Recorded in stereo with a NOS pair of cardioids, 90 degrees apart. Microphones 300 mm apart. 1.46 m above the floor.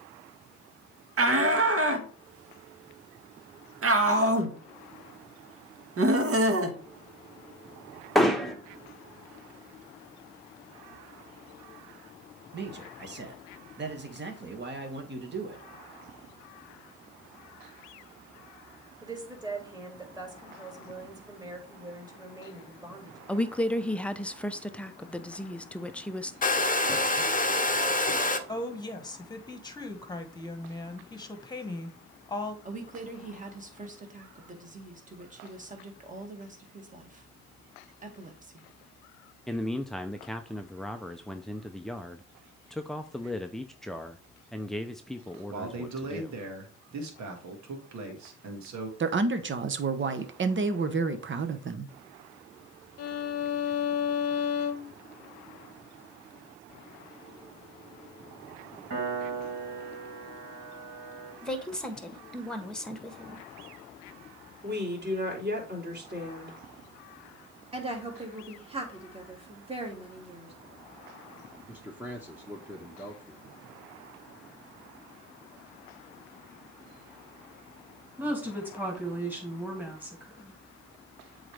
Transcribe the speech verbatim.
Ah! Ow! Uh. Major, I said, that is exactly why I want you to do it. It is the dead hand that thus compels millions of American women to remain in bondage. A week later, he had his first attack of the disease to which he was... Oh, yes, if it be true, cried the young man, he shall pay me all... A week later, he had his first attack of the disease to which he was subject all the rest of his life. Epilepsy. In the meantime, the captain of the robbers went into the yard, took off the lid of each jar, and gave his people orders what to do. While they delayed there, this battle took place, and so... Their underjaws were white, and they were very proud of them. They consented, and one was sent with him. We do not yet understand. And I hope they will be happy together for very many years. Mister Francis looked at him doubtfully. Most of its population were massacred.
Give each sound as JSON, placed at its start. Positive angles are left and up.
{"t": 1.2, "sound": "a shout", "azimuth_deg": -50, "distance_m": 1.7}
{"t": 8.2, "sound": "hammering", "azimuth_deg": 0, "distance_m": 1.2}
{"t": 12.5, "sound": "a man speaking", "azimuth_deg": -35, "distance_m": 1.9}
{"t": 19.0, "sound": "a woman speaking", "azimuth_deg": -15, "distance_m": 2.5}
{"t": 23.3, "sound": "a woman speaking", "azimuth_deg": 5, "distance_m": 0.7}
{"t": 26.4, "sound": "a hair dryer", "azimuth_deg": 30, "distance_m": 0.9}
{"t": 28.5, "sound": "a woman speaking", "azimuth_deg": 15, "distance_m": 1.4}
{"t": 32.6, "sound": "a woman speaking", "azimuth_deg": -25, "distance_m": 2.0}
{"t": 39.5, "sound": "a man speaking", "azimuth_deg": 0, "distance_m": 0.5}
{"t": 45.5, "sound": "a man speaking", "azimuth_deg": -70, "distance_m": 1.9}
{"t": 49.0, "sound": "a woman speaking", "azimuth_deg": -40, "distance_m": 0.9}
{"t": 53.0, "sound": "a violin", "azimuth_deg": 55, "distance_m": 0.5}
{"t": 58.9, "sound": "a piano", "azimuth_deg": -55, "distance_m": 4.5}
{"t": 61.4, "sound": "a woman speaking", "azimuth_deg": 0, "distance_m": 1.4}
{"t": 64.6, "sound": "a woman speaking", "azimuth_deg": -35, "distance_m": 3.5}
{"t": 67.7, "sound": "a woman speaking", "azimuth_deg": -20, "distance_m": 2.0}
{"t": 71.7, "sound": "a man speaking", "azimuth_deg": -5, "distance_m": 1.2}
{"t": 78.2, "sound": "a woman speaking", "azimuth_deg": -5, "distance_m": 2.5}